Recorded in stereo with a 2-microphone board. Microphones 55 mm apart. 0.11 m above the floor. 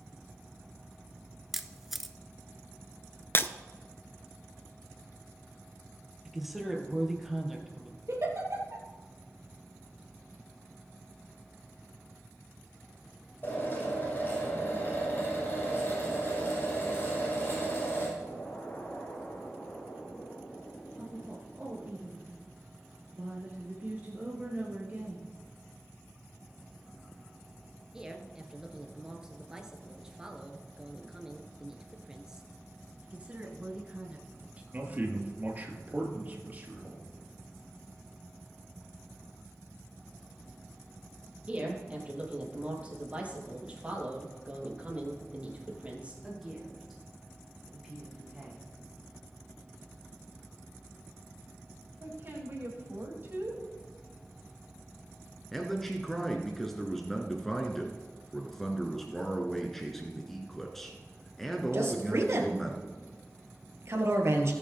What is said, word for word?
I consider it worthy conduct. Over and over again. Here, after looking at the marks of the bicycle which followed, going and coming beneath footprints, consider it worthy conduct. Nothing of much importance, Mister Hill. Here, after looking at the marks of the bicycle which followed, going and coming beneath footprints, a gift. Repeated the tag. But can we afford to? And then she cried because there was none to find it, for the thunder was far away chasing the eclipse, and all Just the guns were metal. Commodore Benj.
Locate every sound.
1.5 s a camera shutter: 5° right (ahead or behind), 0.6 m
3.4 s breaking glass: 45° left (ahead or behind), 0.5 m
6.2 s a woman speaking: 5° right (ahead or behind), 2 m
8.1 s a giggle: 60° right (ahead or behind), 3 m
13.4 s a drill: 40° left (ahead or behind), 5.5 m
18.2 s an explosion: 40° left (ahead or behind), 2.5 m
21.0 s a woman speaking: 35° right (ahead or behind), 1.6 m
27.9 s a woman speaking: 10° right (ahead or behind), 1.6 m
33.0 s a woman speaking: 25° right (ahead or behind), 1.6 m
34.7 s a man speaking: 30° right (ahead or behind), 2.5 m
41.5 s a woman speaking: 25° right (ahead or behind), 3 m
46.2 s a woman speaking: centre (ahead or behind), 5.5 m
52.0 s a woman speaking: 35° right (ahead or behind), 5.5 m
55.5 s a man speaking: 5° left (ahead or behind), 1.1 m
61.7 s a man speaking: 55° right (ahead or behind), 2 m